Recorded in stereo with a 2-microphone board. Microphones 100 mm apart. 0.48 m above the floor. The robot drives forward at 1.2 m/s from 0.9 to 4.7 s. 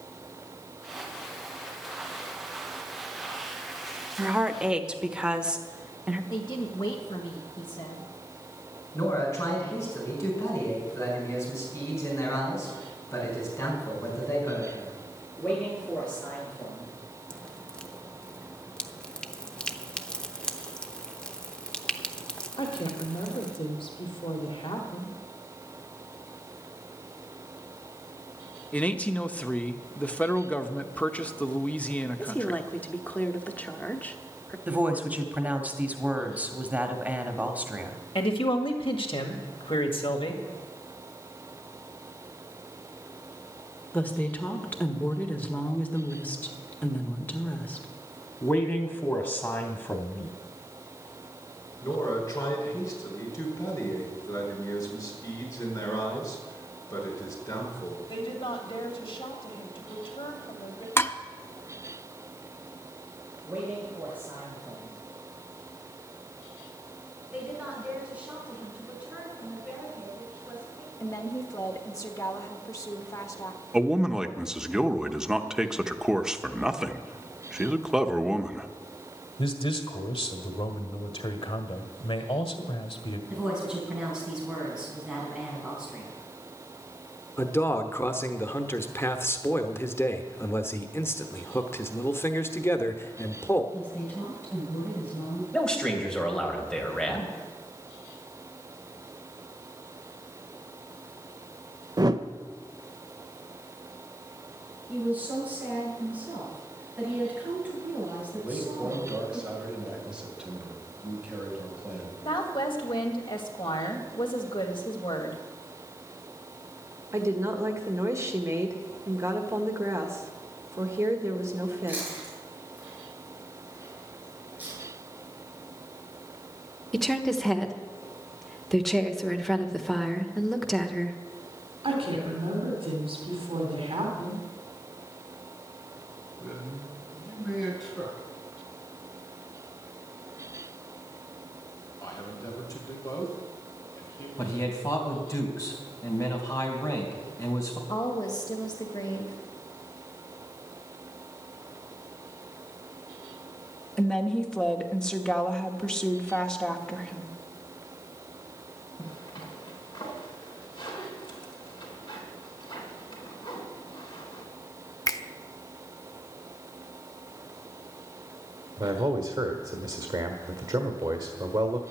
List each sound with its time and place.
4.2 s a woman speaking: 15° right (ahead or behind), 0.8 m; by 6.2 s 10° right (ahead or behind), 1.2 m
6.3 s a woman speaking: 45° left (ahead or behind), 1.7 m
8.9 s a man speaking: 30° left (ahead or behind), 5.5 m
15.4 s a man speaking: 10° left (ahead or behind), 7.5 m
17.3 s dripping: 10° left (ahead or behind), 0.8 m
22.6 s a woman speaking: 55° left (ahead or behind), 2 m
28.7 s a man speaking: 15° left (ahead or behind), 0.8 m
32.2 s a woman speaking: 15° left (ahead or behind), 0.9 m
34.7 s a woman speaking: 15° right (ahead or behind), 1.4 m
38.1 s a man speaking: 60° left (ahead or behind), 1.9 m
43.9 s a woman speaking: 15° left (ahead or behind), 1.7 m
48.4 s a man speaking: 25° left (ahead or behind), 1.1 m
51.8 s a man speaking: 30° left (ahead or behind), 4.5 m
58.1 s a woman speaking: 60° left (ahead or behind), 2.5 m
61.0 s dishes clattering: 25° left (ahead or behind), 0.6 m
63.4 s a man speaking: 20° right (ahead or behind), 3 m
67.3 s a woman speaking: 15° right (ahead or behind), 6 m
71.0 s a woman speaking: 35° left (ahead or behind), 1.5 m
73.7 s a man speaking: 5° right (ahead or behind), 0.8 m
79.4 s a man speaking: 65° left (ahead or behind), 1.7 m
83.3 s a woman speaking: 5° right (ahead or behind), 4.5 m
87.4 s a man speaking: 25° left (ahead or behind), 1.0 m
93.7 s a woman speaking: 15° left (ahead or behind), 9 m
95.5 s a man speaking: 10° left (ahead or behind), 3 m
102.0 s a whoosh: 40° right (ahead or behind), 0.7 m
104.9 s a woman speaking: 15° right (ahead or behind), 6.5 m
108.4 s a man speaking: 10° right (ahead or behind), 4 m
112.2 s a woman speaking: 50° left (ahead or behind), 2 m
117.1 s a woman speaking: 30° right (ahead or behind), 1.8 m
121.9 s chewing: 20° right (ahead or behind), 6 m
126.9 s a woman speaking: 5° left (ahead or behind), 1.2 m
131.8 s a woman speaking: 70° right (ahead or behind), 3.5 m
136.4 s a man speaking: centre (ahead or behind), 7.5 m
142.0 s a man speaking: 35° left (ahead or behind), 2.5 m
144.4 s a man speaking: 35° left (ahead or behind), 3 m
147.9 s a woman speaking: 40° left (ahead or behind), 2.0 m
154.0 s a woman speaking: 10° left (ahead or behind), 1.2 m
159.0 s a zipper: 50° left (ahead or behind), 3.5 m
165.1 s a finger snap: 35° left (ahead or behind), 0.7 m
168.8 s a man speaking: 50° right (ahead or behind), 1.3 m